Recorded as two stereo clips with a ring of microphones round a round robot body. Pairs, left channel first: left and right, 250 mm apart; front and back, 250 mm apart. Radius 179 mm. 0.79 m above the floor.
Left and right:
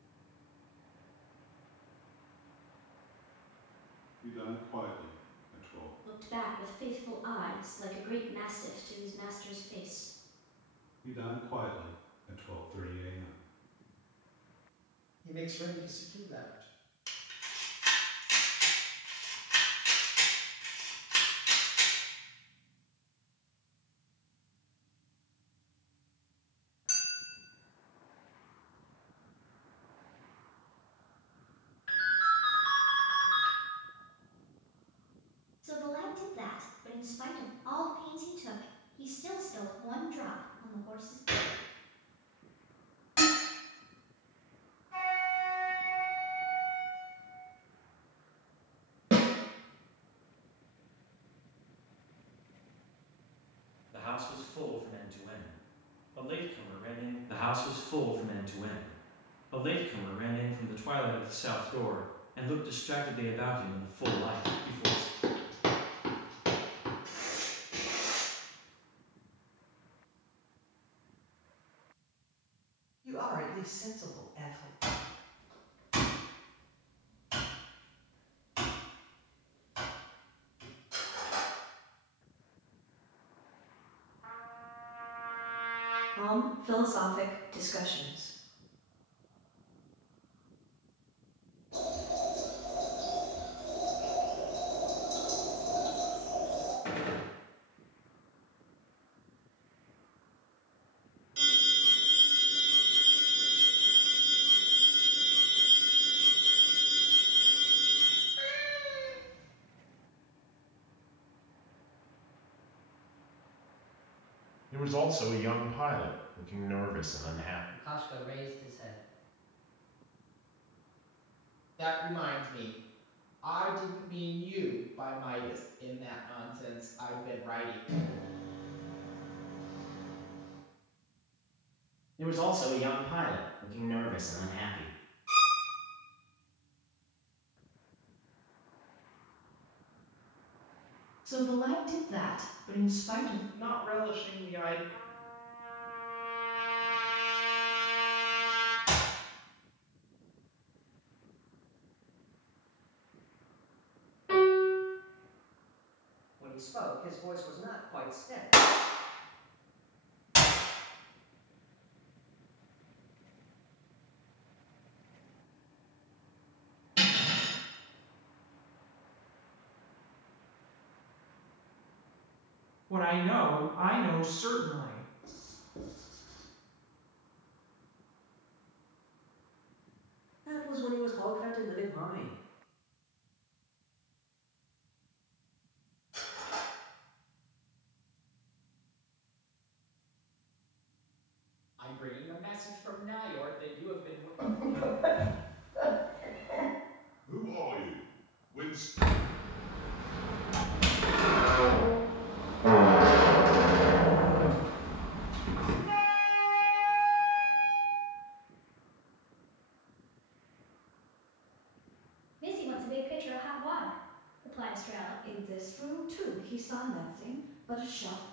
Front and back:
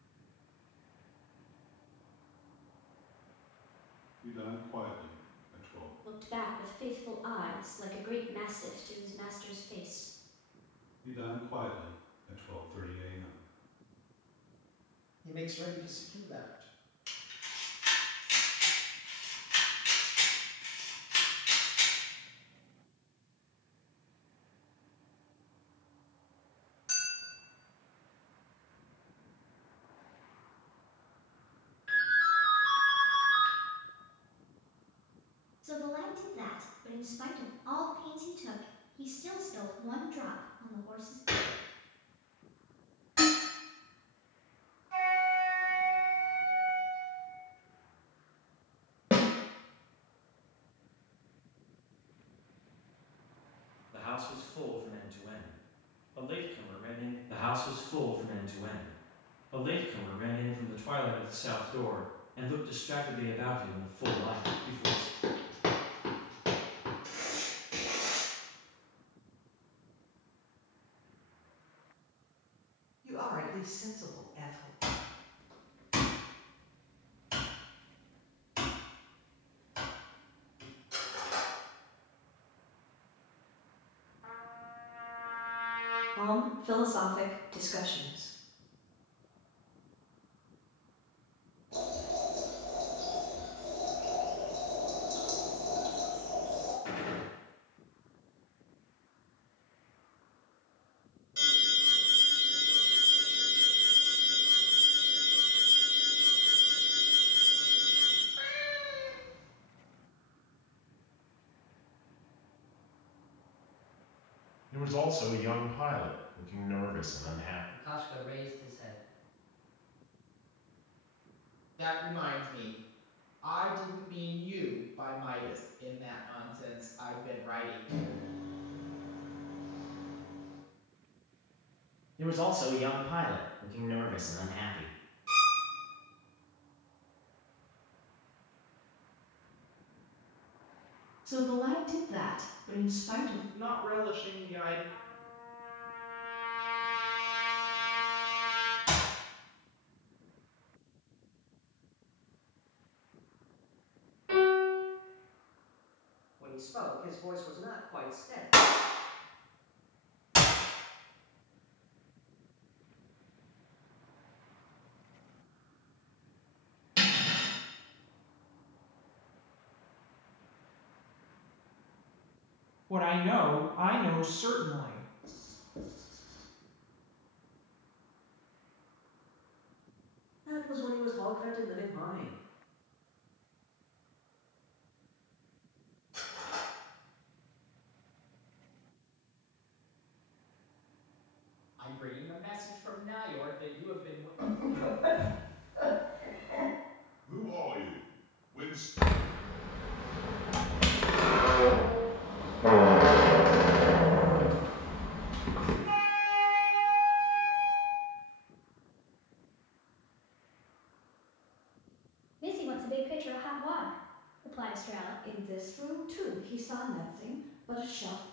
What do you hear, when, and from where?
4.2 s a man speaking: 100° left, 1.1 m
6.0 s a woman speaking: 125° right, 1.2 m
11.0 s a man speaking: 170° left, 1.4 m
15.2 s a man speaking: 115° right, 1.4 m
17.1 s a camera shutter: 20° left, 0.8 m
26.9 s a clink: 100° left, 1.0 m
31.9 s a ringtone: 130° left, 0.9 m
35.6 s a woman speaking: 130° left, 0.7 m
41.3 s a gunshot: 100° right, 0.7 m
43.2 s dishes clattering: 120° left, 1.2 m
44.9 s a flute: 160° right, 0.5 m
49.1 s a snare drum: 95° right, 0.8 m
53.9 s a man speaking: 45° right, 0.8 m
57.3 s a man speaking: 75° left, 0.8 m
64.0 s running footsteps: 35° right, 0.9 m; by 66.9 s 110° left, 1.1 m
67.0 s writing: 160° right, 0.6 m
73.0 s a woman speaking: straight behind, 1.6 m
74.8 s an alarm clock: 120° right, 1.0 m
80.9 s cutlery clinking: 125° right, 1.0 m
84.2 s a trumpet: 135° left, 0.8 m
86.2 s a woman speaking: 115° right, 0.9 m
91.7 s boiling: 155° right, 1.1 m
96.8 s a gunshot: 40° left, 0.6 m
101.4 s an alarm: 120° right, 1.5 m
108.3 s a cat meowing: 110° right, 0.7 m
114.7 s a man speaking: 5° right, 0.8 m
117.7 s a man speaking: straight behind, 1.6 m
121.8 s a woman speaking: 175° left, 1.5 m
127.9 s a microwave: 55° left, 0.7 m
132.2 s a man speaking: 170° left, 0.8 m
135.3 s a violin: 170° right, 0.7 m
141.2 s a woman speaking: 130° left, 0.7 m
143.5 s a woman speaking: 160° left, 0.8 m
144.9 s a trumpet: 20° left, 0.6 m
148.9 s a clap: 135° left, 0.8 m
154.3 s a piano: 170° left, 1.4 m
156.4 s a man speaking: 90° left, 1.1 m
158.5 s a clap: 35° left, 0.8 m
160.3 s a clap: 145° left, 1.3 m
167.0 s cutlery clinking: 165° right, 0.7 m
172.9 s a woman speaking: 115° right, 0.7 m
175.2 s writing: 135° left, 0.8 m
180.5 s a man speaking: 50° left, 0.7 m
186.1 s cutlery clinking: 105° left, 1.3 m
191.8 s a man speaking: 135° left, 0.9 m
194.4 s laughter: 175° left, 1.5 m
197.3 s a man speaking: 90° left, 1.1 m
199.0 s a door slam: 85° right, 0.7 m
205.8 s a flute: 110° right, 0.5 m
212.4 s a woman speaking: 65° right, 0.9 m
215.2 s a woman speaking: 110° right, 0.8 m